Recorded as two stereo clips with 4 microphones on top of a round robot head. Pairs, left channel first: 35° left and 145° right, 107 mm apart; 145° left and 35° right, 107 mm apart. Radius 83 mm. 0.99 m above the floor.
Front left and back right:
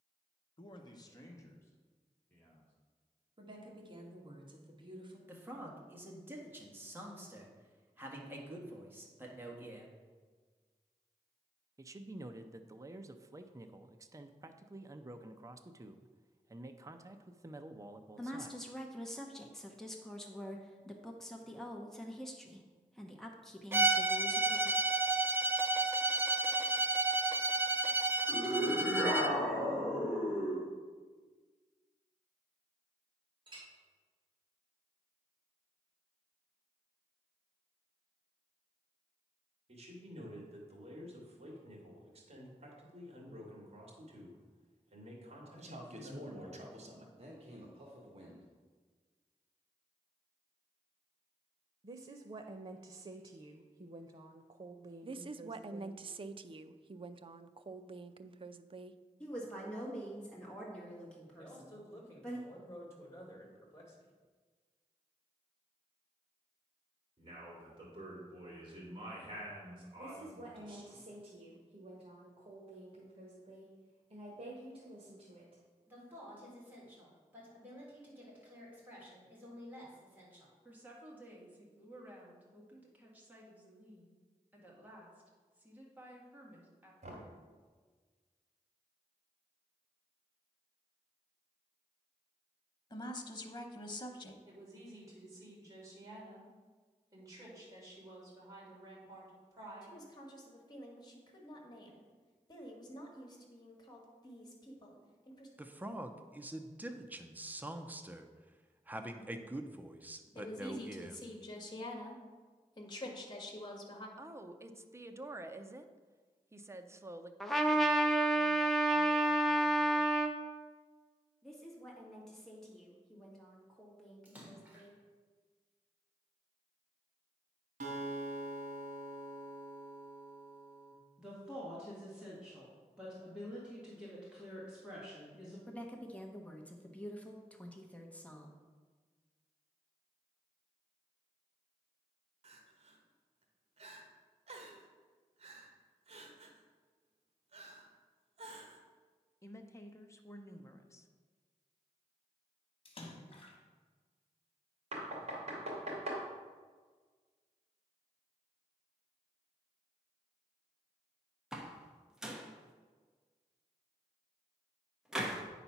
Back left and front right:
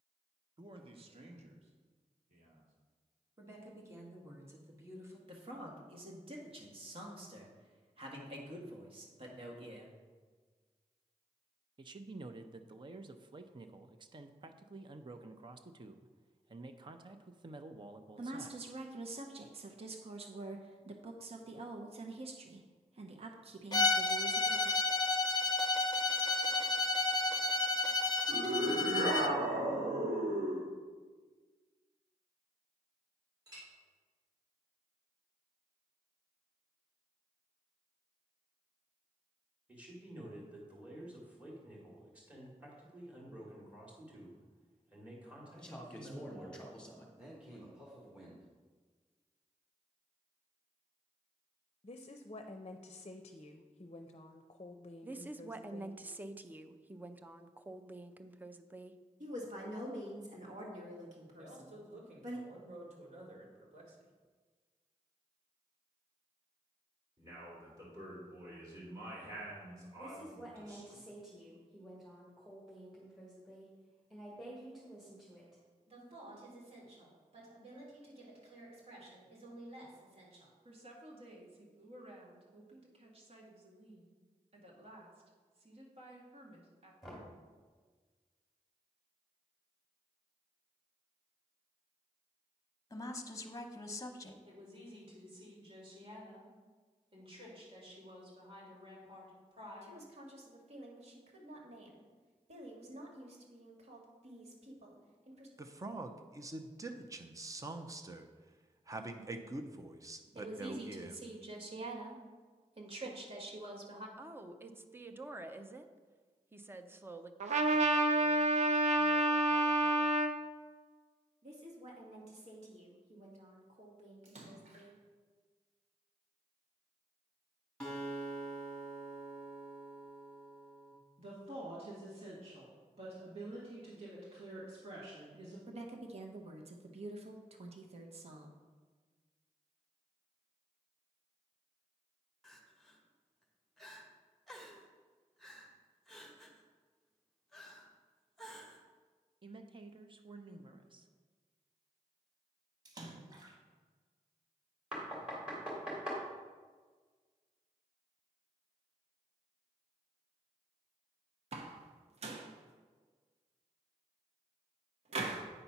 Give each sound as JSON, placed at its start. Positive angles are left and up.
{"t": 0.6, "sound": "a man speaking", "azimuth_deg": 5, "distance_m": 1.0}
{"t": 3.4, "sound": "a woman speaking", "azimuth_deg": -100, "distance_m": 1.8}
{"t": 5.3, "sound": "a man speaking", "azimuth_deg": -70, "distance_m": 1.6}
{"t": 11.8, "sound": "a man speaking", "azimuth_deg": -80, "distance_m": 0.5}
{"t": 18.2, "sound": "a woman speaking", "azimuth_deg": -50, "distance_m": 0.8}
{"t": 23.7, "sound": "a violin", "azimuth_deg": 160, "distance_m": 0.6}
{"t": 28.3, "sound": "a scream", "azimuth_deg": -45, "distance_m": 3.0}
{"t": 33.5, "sound": "a clink", "azimuth_deg": -90, "distance_m": 3.0}
{"t": 39.7, "sound": "a man speaking", "azimuth_deg": -115, "distance_m": 2.5}
{"t": 45.5, "sound": "a man speaking", "azimuth_deg": -135, "distance_m": 1.8}
{"t": 47.1, "sound": "a man speaking", "azimuth_deg": -115, "distance_m": 1.4}
{"t": 51.8, "sound": "a woman speaking", "azimuth_deg": 180, "distance_m": 0.5}
{"t": 55.0, "sound": "a woman speaking", "azimuth_deg": -110, "distance_m": 0.5}
{"t": 59.2, "sound": "a woman speaking", "azimuth_deg": -45, "distance_m": 1.8}
{"t": 61.4, "sound": "a man speaking", "azimuth_deg": -25, "distance_m": 2.5}
{"t": 67.2, "sound": "a man speaking", "azimuth_deg": -90, "distance_m": 3.0}
{"t": 70.0, "sound": "a woman speaking", "azimuth_deg": -125, "distance_m": 1.7}
{"t": 75.9, "sound": "a woman speaking", "azimuth_deg": -70, "distance_m": 3.0}
{"t": 80.7, "sound": "a woman speaking", "azimuth_deg": -65, "distance_m": 1.9}
{"t": 87.0, "sound": "knocking", "azimuth_deg": -125, "distance_m": 2.5}
{"t": 92.9, "sound": "a woman speaking", "azimuth_deg": 85, "distance_m": 0.8}
{"t": 94.5, "sound": "a woman speaking", "azimuth_deg": -80, "distance_m": 3.5}
{"t": 99.8, "sound": "a woman speaking", "azimuth_deg": -15, "distance_m": 1.8}
{"t": 105.6, "sound": "a man speaking", "azimuth_deg": -75, "distance_m": 0.6}
{"t": 110.3, "sound": "a woman speaking", "azimuth_deg": -10, "distance_m": 1.5}
{"t": 114.2, "sound": "a woman speaking", "azimuth_deg": -95, "distance_m": 0.6}
{"t": 117.4, "sound": "a trumpet", "azimuth_deg": -50, "distance_m": 0.7}
{"t": 121.4, "sound": "a woman speaking", "azimuth_deg": -50, "distance_m": 2.0}
{"t": 124.2, "sound": "a splash", "azimuth_deg": -65, "distance_m": 1.2}
{"t": 127.8, "sound": "a guitar", "azimuth_deg": -135, "distance_m": 2.5}
{"t": 131.2, "sound": "a woman speaking", "azimuth_deg": -60, "distance_m": 2.0}
{"t": 135.7, "sound": "a woman speaking", "azimuth_deg": -40, "distance_m": 0.9}
{"t": 142.4, "sound": "crying", "azimuth_deg": -130, "distance_m": 1.2}
{"t": 149.4, "sound": "a woman speaking", "azimuth_deg": -20, "distance_m": 0.9}
{"t": 152.8, "sound": "a splash", "azimuth_deg": 10, "distance_m": 1.4}
{"t": 154.9, "sound": "knocking", "azimuth_deg": -115, "distance_m": 2.5}
{"t": 161.5, "sound": "a door slam", "azimuth_deg": -60, "distance_m": 1.0}